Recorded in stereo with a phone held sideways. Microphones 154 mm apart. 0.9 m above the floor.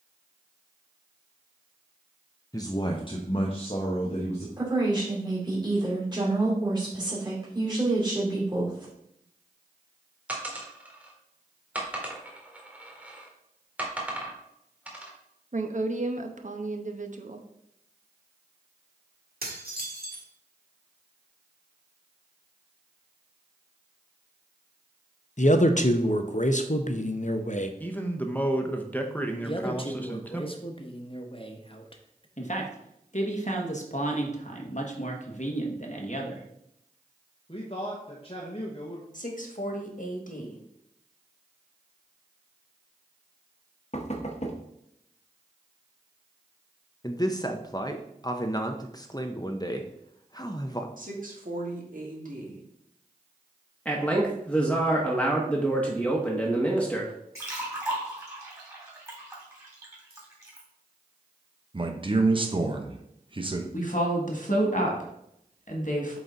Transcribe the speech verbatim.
His wife took much sorrow that he was. Preparation may be either general or specific. Usually it should be both. Bring odium upon the individual. The other two were graceful beating their way. Even the mode of decorating their The other two palaces were and temples. graceful beating their way out. In fact, Gibbie found the spawning time much more convenient than any other. We thought that Chattanooga would. six forty A D. In this sad plight, Avenant exclaimed one day, "How have I—" six forty A D. At length the Tsar allowed the door to be opened, and the minister. "My dear Miss Thorne," he said. "We followed the float up, and they've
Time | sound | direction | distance
2.5 | a man speaking | 20° left (ahead or behind) | 0.5 m
4.6 | a woman speaking | 30° right (ahead or behind) | 2.5 m
10.3 | a dropped coin | 10° right (ahead or behind) | 1.4 m
15.5 | a woman speaking | 55° right (ahead or behind) | 0.8 m
19.4 | dishes clattering | 80° right | 1.6 m
25.4 | a man speaking | 50° left (ahead or behind) | 0.6 m
27.8 | a man speaking | 10° left (ahead or behind) | 0.8 m
29.4 | a man speaking | 35° left (ahead or behind) | 0.9 m
32.4 | a man speaking | 50° left (ahead or behind) | 1.3 m
37.5 | a man speaking | 35° left (ahead or behind) | 1.1 m
39.1 | a woman speaking | 60° left (ahead or behind) | 1.4 m
43.9 | knocking | 45° left (ahead or behind) | 1.0 m
47.0 | a man speaking | 25° left (ahead or behind) | 0.6 m
51.0 | a woman speaking | 60° right (ahead or behind) | 1.7 m
53.9 | a man speaking | 10° left (ahead or behind) | 1.0 m
57.4 | a splash | 20° right (ahead or behind) | 2.5 m
61.7 | a man speaking | 35° right (ahead or behind) | 0.9 m
63.7 | a woman speaking | 55° left (ahead or behind) | 1.7 m